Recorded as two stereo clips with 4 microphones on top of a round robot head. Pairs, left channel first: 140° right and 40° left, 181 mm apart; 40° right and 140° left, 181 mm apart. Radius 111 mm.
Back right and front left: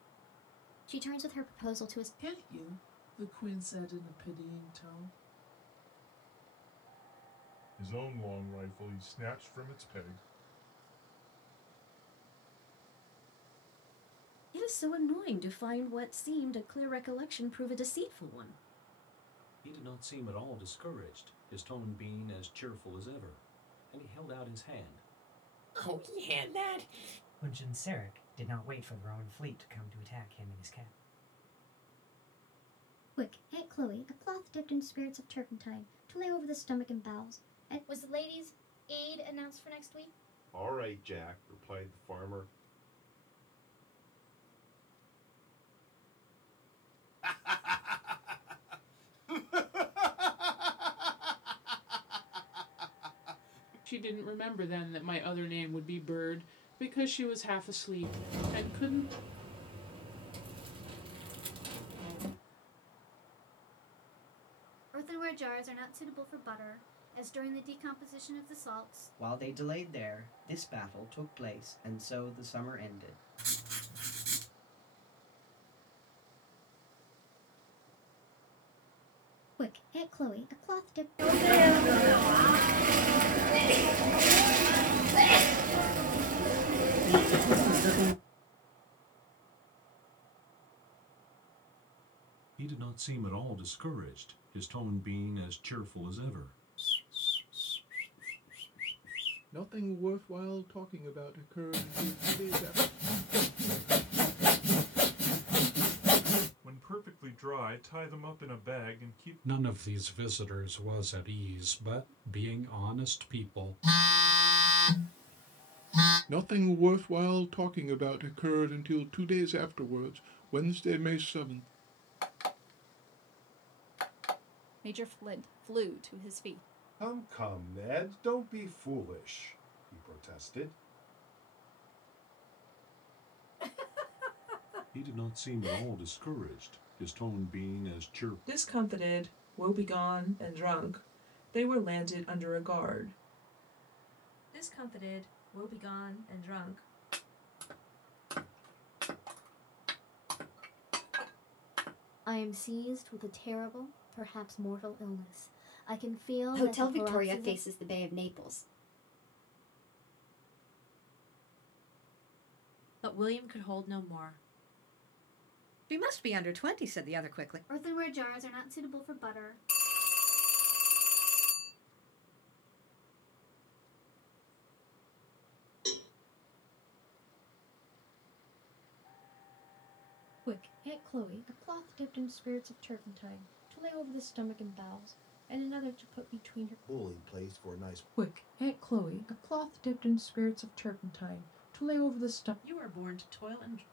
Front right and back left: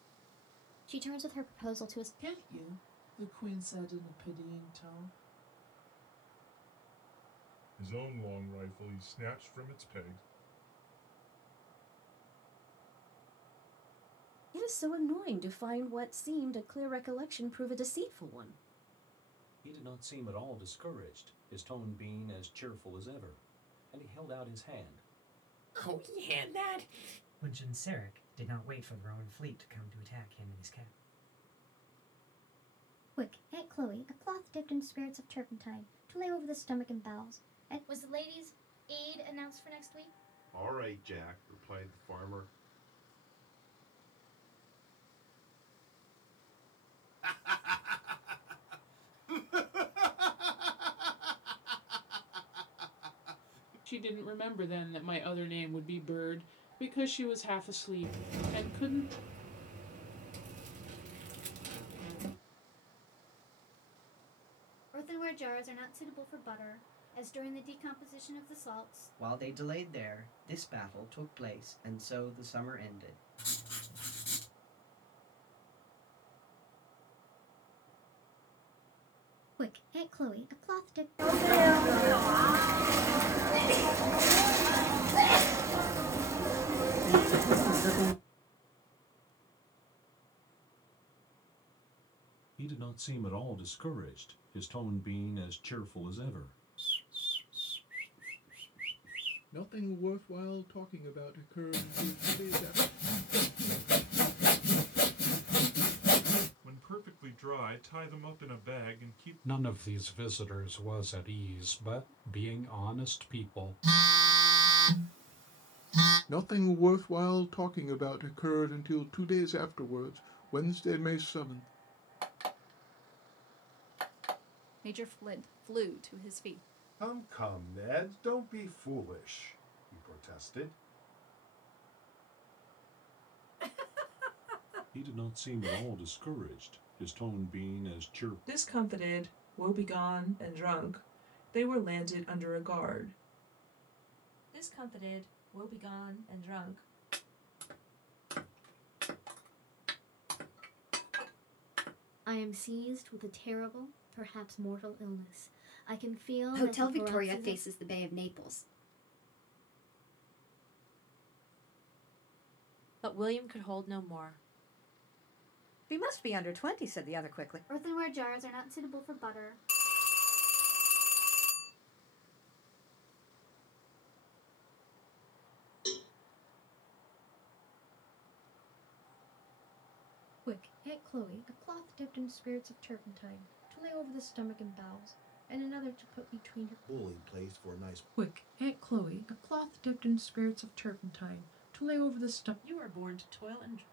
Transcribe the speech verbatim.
She turns with her proposal to us. Can't you? The queen said in a pitying tone. His own long rifle he snatched from its peg. It is so annoying to find what seemed a clear recollection prove a deceitful one. He did not seem at all discouraged, his tone being as cheerful as ever, and he held out his hand. Oh, yeah, that! Hunjin Sarek did not wait for the Rowan fleet to come to attack him and his cat. Quick, Aunt Chloe, a cloth dipped in spirits of turpentine, to lay over the stomach and bowels. And was the ladies' aid announced for next week? All right, Jack, replied the farmer. She didn't remember then that my other name would be Bird, because she was half asleep and couldn't... Earthenware jars are not suitable for butter, as during the decomposition of the salts... While they delayed there, this battle took place, and so the summer ended. Quick, Aunt Chloe, a cloth dipped... He did not seem at all discouraged, his tone being as cheerful as ever. Nothing worthwhile talking about occurred When perfectly dry, tie them up in a bag and keep... None of these visitors was at ease, but, being honest people... Nothing worthwhile talking about occurred until two days afterwards, Wednesday, May seventh. Major Flint flew to his feet. Come, come, Ned, don't be foolish, he protested. He did not seem at all discouraged, his tone being as cheerful. Discomfited, woebegone, and drunk, they were landed under a guard. Discomfited, woebegone, and drunk. I am seized with a terrible, perhaps mortal illness. I can feel... Hotel Victoria faces the Bay of Naples. But William could hold no more. She must be under twenty, said the other quickly. Earthenware jars are not suitable for butter. Quick, Aunt Chloe, a cloth dipped in spirits of turpentine, to lay over the stomach and bowels, and another to put between her... Cooling place for a nice... Quick, Aunt Chloe, a cloth dipped in spirits of turpentine, to lay over the stomach... You are born to toil and...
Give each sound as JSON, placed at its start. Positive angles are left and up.
{"t": 0.9, "sound": "a woman speaking", "azimuth_deg": -165, "distance_m": 1.0}
{"t": 2.2, "sound": "a woman speaking", "azimuth_deg": -150, "distance_m": 1.2}
{"t": 7.8, "sound": "a man speaking", "azimuth_deg": 125, "distance_m": 1.4}
{"t": 14.5, "sound": "a woman speaking", "azimuth_deg": -150, "distance_m": 0.8}
{"t": 19.6, "sound": "a man speaking", "azimuth_deg": -150, "distance_m": 1.1}
{"t": 25.8, "sound": "laughter", "azimuth_deg": 95, "distance_m": 0.8}
{"t": 27.4, "sound": "a man speaking", "azimuth_deg": 120, "distance_m": 1.4}
{"t": 33.2, "sound": "a woman speaking", "azimuth_deg": -140, "distance_m": 1.1}
{"t": 37.9, "sound": "a woman speaking", "azimuth_deg": 175, "distance_m": 1.1}
{"t": 40.5, "sound": "a man speaking", "azimuth_deg": 125, "distance_m": 1.1}
{"t": 47.2, "sound": "laughter", "azimuth_deg": 135, "distance_m": 1.3}
{"t": 53.9, "sound": "a woman speaking", "azimuth_deg": -95, "distance_m": 0.7}
{"t": 58.0, "sound": "a cupboard door", "azimuth_deg": 100, "distance_m": 0.6}
{"t": 64.9, "sound": "a woman speaking", "azimuth_deg": 10, "distance_m": 0.7}
{"t": 69.2, "sound": "a man speaking", "azimuth_deg": 175, "distance_m": 1.2}
{"t": 73.4, "sound": "writing", "azimuth_deg": 40, "distance_m": 1.1}
{"t": 79.6, "sound": "a woman speaking", "azimuth_deg": 170, "distance_m": 0.8}
{"t": 81.2, "sound": "a sneeze", "azimuth_deg": 70, "distance_m": 0.6}
{"t": 87.1, "sound": "knocking", "azimuth_deg": 170, "distance_m": 0.5}
{"t": 92.6, "sound": "a man speaking", "azimuth_deg": 30, "distance_m": 1.0}
{"t": 96.8, "sound": "a bird", "azimuth_deg": -135, "distance_m": 0.7}
{"t": 99.5, "sound": "a man speaking", "azimuth_deg": -40, "distance_m": 0.6}
{"t": 101.7, "sound": "sawing", "azimuth_deg": -60, "distance_m": 0.8}
{"t": 106.6, "sound": "a man speaking", "azimuth_deg": 115, "distance_m": 1.4}
{"t": 109.4, "sound": "a man speaking", "azimuth_deg": 40, "distance_m": 0.8}
{"t": 113.8, "sound": "a phone buzzing", "azimuth_deg": 120, "distance_m": 1.4}
{"t": 116.3, "sound": "a man speaking", "azimuth_deg": 25, "distance_m": 0.5}
{"t": 122.2, "sound": "an alarm clock", "azimuth_deg": -165, "distance_m": 1.6}
{"t": 124.8, "sound": "a woman speaking", "azimuth_deg": 95, "distance_m": 0.5}
{"t": 127.0, "sound": "a man speaking", "azimuth_deg": 105, "distance_m": 1.1}
{"t": 133.6, "sound": "a giggle", "azimuth_deg": 155, "distance_m": 0.6}
{"t": 134.9, "sound": "a man speaking", "azimuth_deg": -170, "distance_m": 1.4}
{"t": 138.5, "sound": "a woman speaking", "azimuth_deg": 95, "distance_m": 0.9}
{"t": 144.5, "sound": "a woman speaking", "azimuth_deg": -160, "distance_m": 1.4}
{"t": 147.1, "sound": "chopping", "azimuth_deg": 100, "distance_m": 0.7}
{"t": 152.3, "sound": "a woman speaking", "azimuth_deg": 155, "distance_m": 0.9}
{"t": 156.5, "sound": "a woman speaking", "azimuth_deg": -80, "distance_m": 0.8}
{"t": 163.0, "sound": "a woman speaking", "azimuth_deg": -130, "distance_m": 0.8}
{"t": 165.9, "sound": "a woman speaking", "azimuth_deg": 35, "distance_m": 0.5}
{"t": 167.7, "sound": "a woman speaking", "azimuth_deg": -120, "distance_m": 0.8}
{"t": 169.7, "sound": "a phone ringing", "azimuth_deg": -85, "distance_m": 0.9}
{"t": 175.8, "sound": "a cowbell", "azimuth_deg": -55, "distance_m": 1.0}
{"t": 180.5, "sound": "a woman speaking", "azimuth_deg": 100, "distance_m": 1.0}
{"t": 186.8, "sound": "a man speaking", "azimuth_deg": 155, "distance_m": 1.0}
{"t": 188.2, "sound": "a woman speaking", "azimuth_deg": 150, "distance_m": 0.7}
{"t": 192.6, "sound": "a woman speaking", "azimuth_deg": -175, "distance_m": 1.3}